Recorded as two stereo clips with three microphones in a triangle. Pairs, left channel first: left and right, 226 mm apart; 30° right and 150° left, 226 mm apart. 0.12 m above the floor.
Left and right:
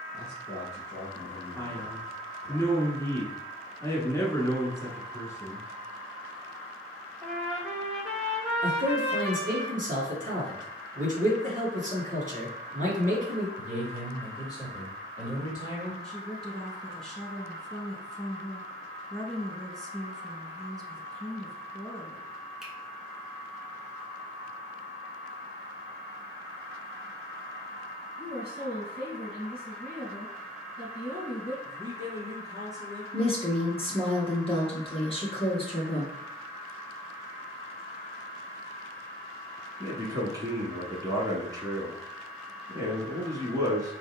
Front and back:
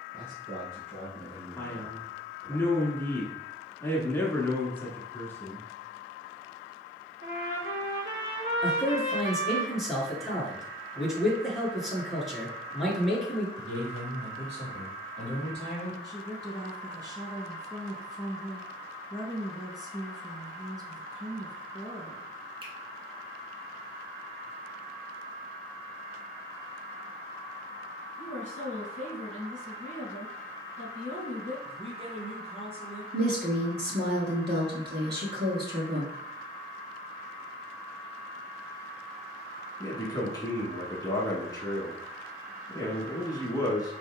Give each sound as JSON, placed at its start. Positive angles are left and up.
{"t": 0.1, "sound": "a man speaking", "azimuth_deg": -175, "distance_m": 1.7}
{"t": 1.6, "sound": "a man speaking", "azimuth_deg": 35, "distance_m": 1.1}
{"t": 7.2, "sound": "a trumpet", "azimuth_deg": 180, "distance_m": 2.0}
{"t": 8.6, "sound": "a man speaking", "azimuth_deg": -120, "distance_m": 1.8}
{"t": 13.6, "sound": "a man speaking", "azimuth_deg": 155, "distance_m": 2.5}
{"t": 16.0, "sound": "a woman speaking", "azimuth_deg": 175, "distance_m": 1.0}
{"t": 22.6, "sound": "a finger snap", "azimuth_deg": -175, "distance_m": 1.1}
{"t": 28.2, "sound": "a woman speaking", "azimuth_deg": 110, "distance_m": 1.9}
{"t": 31.6, "sound": "a woman speaking", "azimuth_deg": -155, "distance_m": 1.5}
{"t": 33.1, "sound": "a woman speaking", "azimuth_deg": 145, "distance_m": 1.6}
{"t": 39.8, "sound": "a man speaking", "azimuth_deg": -60, "distance_m": 1.1}